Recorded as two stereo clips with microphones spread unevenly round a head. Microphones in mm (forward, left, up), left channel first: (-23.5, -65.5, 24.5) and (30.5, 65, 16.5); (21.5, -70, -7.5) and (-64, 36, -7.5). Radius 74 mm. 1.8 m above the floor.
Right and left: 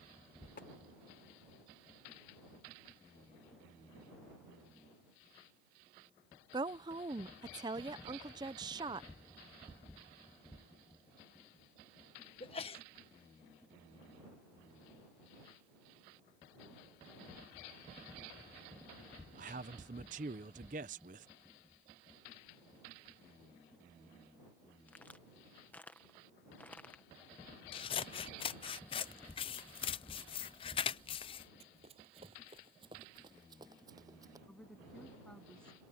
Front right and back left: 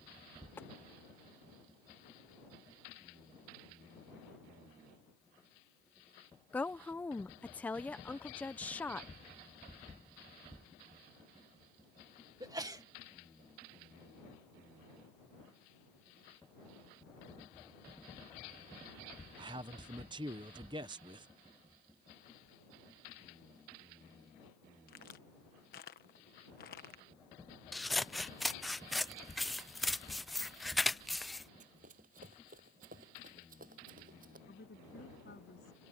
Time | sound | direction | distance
0.6 | tapping | 120° right | ?
6.5 | a woman speaking | 20° left | ?
12.4 | a sneeze | 165° right | ?
19.4 | a man speaking | 85° left | ?
24.9 | a crack | 35° right | ?
27.7 | scissors | 140° right | ?
31.6 | running footsteps | 115° left | ?
34.5 | a woman speaking | 30° right | ?